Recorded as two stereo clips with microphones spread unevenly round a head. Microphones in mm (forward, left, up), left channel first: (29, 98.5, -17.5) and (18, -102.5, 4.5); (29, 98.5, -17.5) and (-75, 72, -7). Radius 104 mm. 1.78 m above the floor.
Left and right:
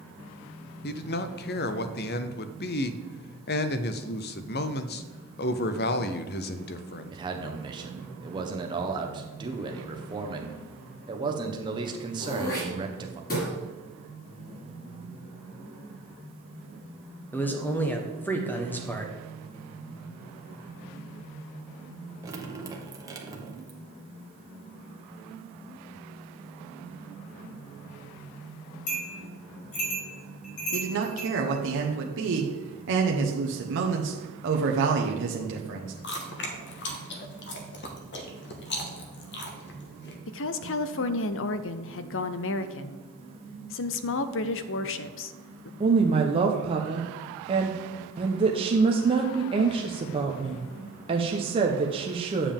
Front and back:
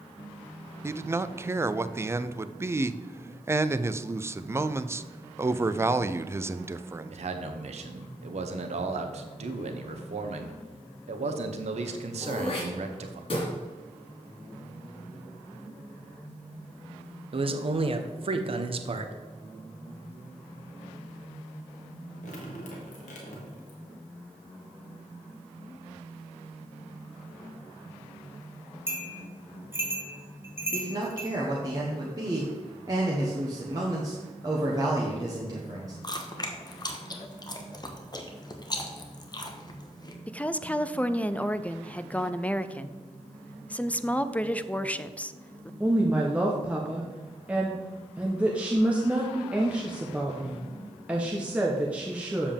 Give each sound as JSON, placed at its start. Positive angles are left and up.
{"t": 0.8, "sound": "a man speaking", "azimuth_deg": 130, "distance_m": 0.5}
{"t": 7.1, "sound": "a man speaking", "azimuth_deg": -160, "distance_m": 0.9}
{"t": 12.2, "sound": "throat clearing", "azimuth_deg": 45, "distance_m": 3.5}
{"t": 17.3, "sound": "a man speaking", "azimuth_deg": 170, "distance_m": 1.0}
{"t": 22.2, "sound": "dripping", "azimuth_deg": -20, "distance_m": 1.2}
{"t": 28.9, "sound": "a bell", "azimuth_deg": 140, "distance_m": 2.5}
{"t": 30.7, "sound": "a man speaking", "azimuth_deg": -105, "distance_m": 0.9}
{"t": 36.0, "sound": "chewing", "azimuth_deg": 60, "distance_m": 1.1}
{"t": 40.3, "sound": "a woman speaking", "azimuth_deg": 95, "distance_m": 0.5}
{"t": 45.8, "sound": "a woman speaking", "azimuth_deg": -105, "distance_m": 0.7}